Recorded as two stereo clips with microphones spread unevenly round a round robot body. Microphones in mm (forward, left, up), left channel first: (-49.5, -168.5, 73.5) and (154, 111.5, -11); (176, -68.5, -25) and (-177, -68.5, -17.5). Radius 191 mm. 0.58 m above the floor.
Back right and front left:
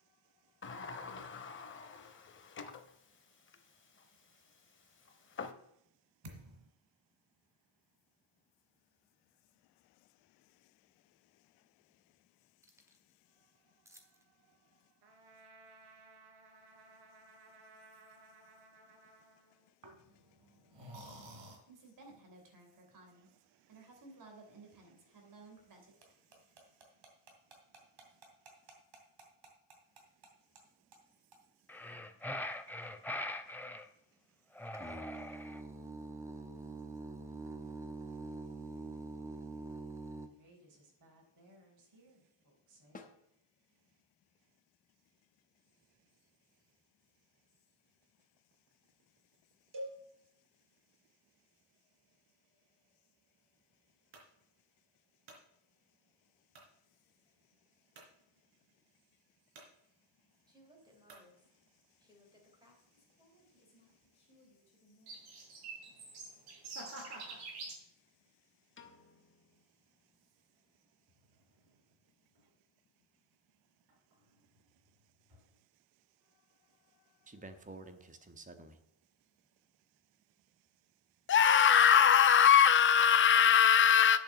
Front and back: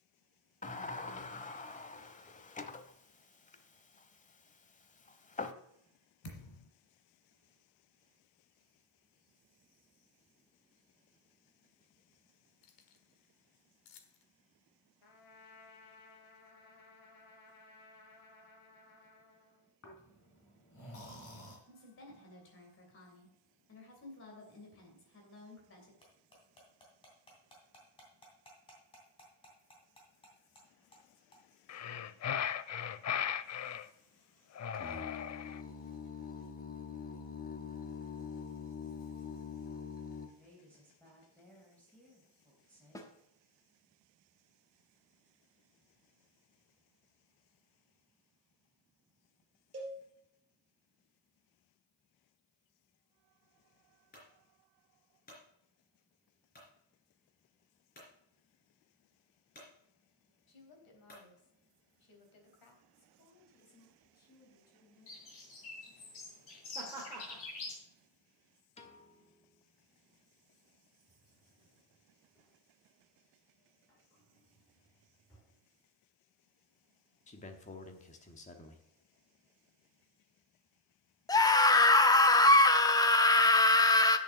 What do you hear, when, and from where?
0.6 s a sliding door: 70° right, 0.9 m
6.2 s a thud: 35° left, 1.9 m
12.6 s keys jangling: 20° right, 1.6 m
15.0 s a trumpet: 40° left, 1.6 m
19.8 s snoring: 60° left, 3 m
21.7 s a woman speaking: 60° left, 3 m
26.0 s cutlery clinking: 75° left, 2.5 m
31.7 s breathing: 45° right, 0.6 m
34.7 s singing: 20° left, 0.8 m
40.4 s a woman speaking: 85° left, 3 m
43.0 s a snare drum: 60° right, 1.2 m
49.7 s a cowbell: 105° left, 3 m
54.1 s a clunk: 70° left, 3 m
60.5 s a woman speaking: 20° right, 3 m
62.8 s a woman speaking: 50° right, 4.5 m
65.1 s a bird: 55° left, 3 m
66.8 s laughter: 100° left, 1.8 m
68.8 s a piano: 65° right, 1.2 m
71.1 s a drawer: 80° left, 5 m
77.3 s a man speaking: 55° left, 0.9 m
81.3 s a scream: 70° right, 0.7 m